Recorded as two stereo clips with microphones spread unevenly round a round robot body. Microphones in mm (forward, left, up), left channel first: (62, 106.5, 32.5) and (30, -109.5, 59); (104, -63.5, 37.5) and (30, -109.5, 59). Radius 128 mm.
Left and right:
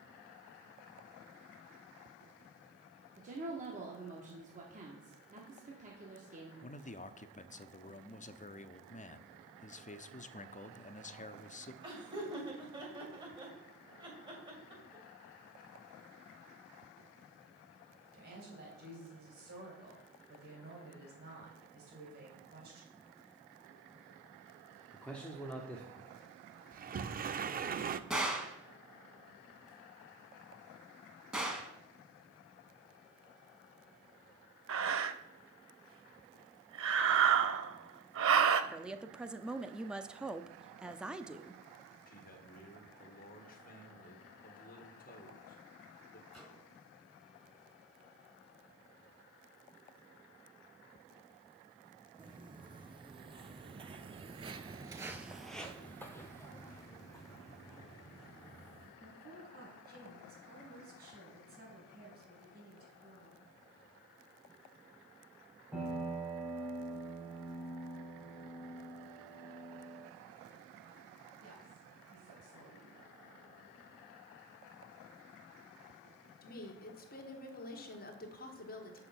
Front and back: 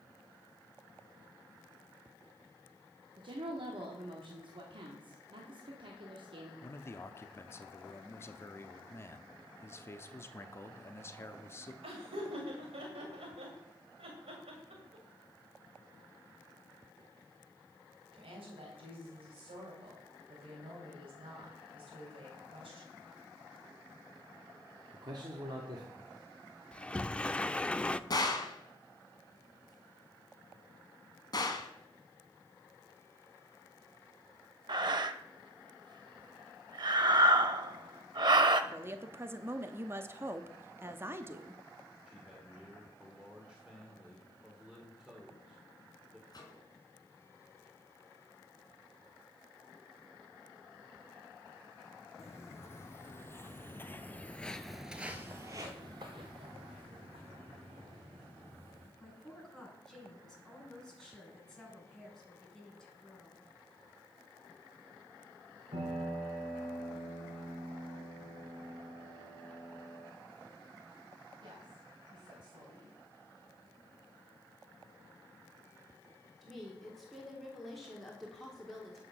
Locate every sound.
3.2 s a woman speaking: 150° right, 1.4 m
6.6 s a man speaking: 55° left, 0.8 m
11.8 s laughter: 170° right, 2.5 m
18.1 s a woman speaking: 150° right, 4 m
24.9 s a man speaking: 160° left, 1.0 m
26.7 s a sliding door: 45° right, 0.6 m
28.1 s a gunshot: 10° right, 1.8 m
34.7 s breathing: 130° right, 0.5 m
38.7 s a woman speaking: 165° left, 0.6 m
42.1 s a man speaking: 125° left, 1.6 m
46.3 s a microwave: 5° right, 3.5 m
52.2 s footsteps: 30° right, 2.0 m; by 58.9 s 160° left, 3 m
59.0 s a woman speaking: 55° right, 6.5 m
65.7 s a piano: 175° left, 3 m
71.4 s a woman speaking: 120° right, 3 m
76.4 s a woman speaking: 110° left, 1.5 m